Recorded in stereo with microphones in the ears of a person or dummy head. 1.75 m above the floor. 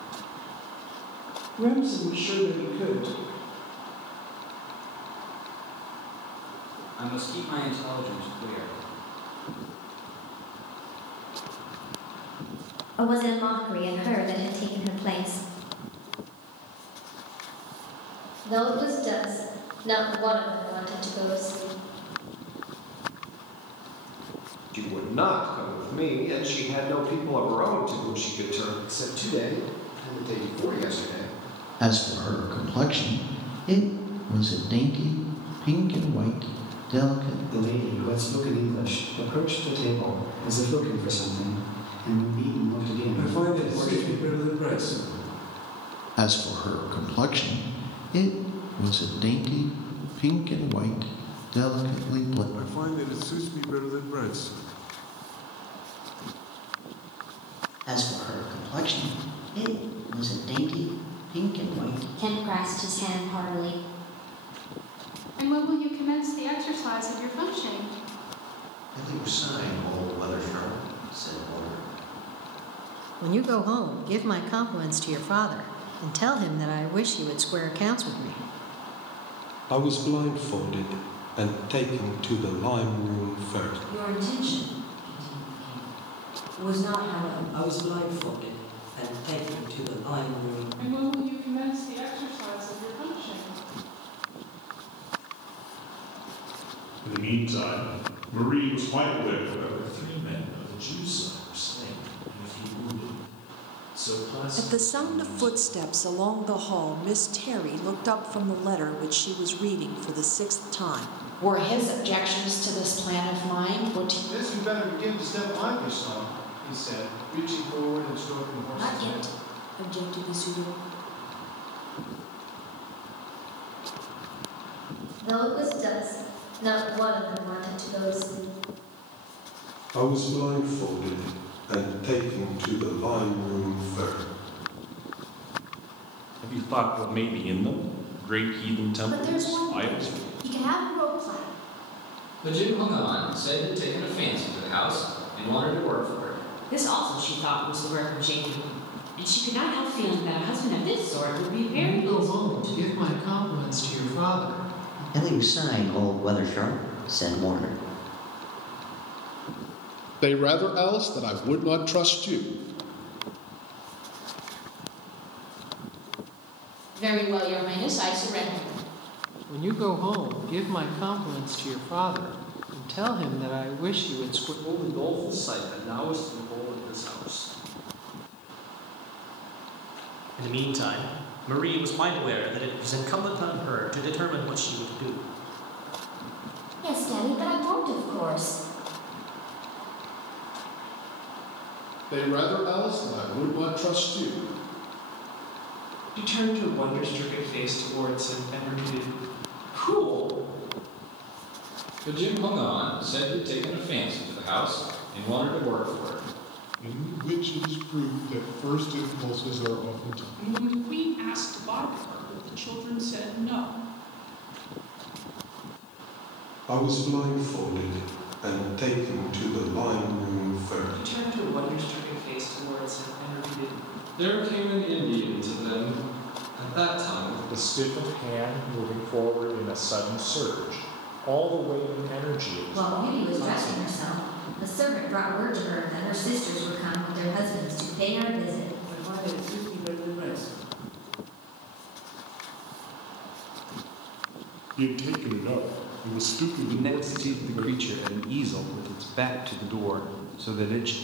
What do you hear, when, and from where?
1.6 s a woman speaking: 5° right (ahead or behind), 1.0 m
7.0 s a man speaking: 15° left (ahead or behind), 3 m
13.0 s a woman speaking: 45° left (ahead or behind), 1.2 m
18.4 s a woman speaking: 30° right (ahead or behind), 2.5 m
24.7 s a man speaking: 45° left (ahead or behind), 1.3 m
28.8 s a man speaking: 40° left (ahead or behind), 1.7 m
31.8 s a man speaking: 5° right (ahead or behind), 1.1 m
37.5 s a man speaking: 45° left (ahead or behind), 3 m
43.1 s a man speaking: 30° left (ahead or behind), 2.5 m
46.2 s a man speaking: 55° left (ahead or behind), 0.8 m
52.5 s a man speaking: 70° left (ahead or behind), 0.7 m
57.9 s a man speaking: centre (ahead or behind), 2.5 m
62.2 s a woman speaking: 15° right (ahead or behind), 0.8 m
65.4 s a woman speaking: 65° left (ahead or behind), 1.3 m
69.0 s a man speaking: 75° right (ahead or behind), 1.9 m
73.2 s a woman speaking: 60° right (ahead or behind), 0.5 m
79.7 s a man speaking: 35° left (ahead or behind), 1.0 m
83.9 s a woman speaking: 10° right (ahead or behind), 1.1 m
87.5 s a man speaking: 85° left, 2 m
90.8 s a woman speaking: 25° right (ahead or behind), 1.2 m
97.0 s a man speaking: 55° left (ahead or behind), 1.4 m
99.5 s a man speaking: 75° left (ahead or behind), 2 m
104.6 s a woman speaking: 70° right (ahead or behind), 0.5 m
111.4 s a woman speaking: 30° left (ahead or behind), 1.5 m
114.3 s a man speaking: 5° right (ahead or behind), 2.5 m
118.8 s a woman speaking: 65° left (ahead or behind), 1.3 m
125.2 s a woman speaking: 65° right (ahead or behind), 3 m
129.9 s a man speaking: 55° left (ahead or behind), 1.9 m
136.4 s a man speaking: centre (ahead or behind), 1.0 m
139.1 s a woman speaking: 70° right (ahead or behind), 1.5 m
142.4 s a man speaking: 85° left, 3.5 m
146.7 s a woman speaking: 50° left (ahead or behind), 1.2 m
151.7 s a woman speaking: 70° left (ahead or behind), 2 m
155.1 s a man speaking: 15° left (ahead or behind), 1.0 m
160.2 s a man speaking: 35° left (ahead or behind), 0.6 m
166.9 s a woman speaking: 5° right (ahead or behind), 2 m
169.5 s a woman speaking: 10° right (ahead or behind), 0.6 m
174.6 s a man speaking: 10° right (ahead or behind), 1.6 m
180.4 s a man speaking: 60° right (ahead or behind), 1.0 m
186.8 s a woman speaking: 5° right (ahead or behind), 1.8 m
192.1 s a man speaking: 40° left (ahead or behind), 1.4 m
196.2 s a woman speaking: 50° left (ahead or behind), 3.5 m
202.1 s a man speaking: 30° right (ahead or behind), 1.3 m
206.8 s a man speaking: 35° left (ahead or behind), 1.4 m
210.4 s a woman speaking: 45° right (ahead or behind), 1.4 m
216.7 s a man speaking: 20° right (ahead or behind), 2 m
220.9 s a woman speaking: 70° right (ahead or behind), 2 m
224.2 s a man speaking: 85° right, 2.5 m
227.5 s a man speaking: 20° right (ahead or behind), 0.7 m
232.7 s a woman speaking: 60° right (ahead or behind), 1.4 m
238.9 s a man speaking: 35° right (ahead or behind), 1.8 m
244.8 s a man speaking: 70° right (ahead or behind), 0.8 m
246.7 s a man speaking: 25° right (ahead or behind), 0.7 m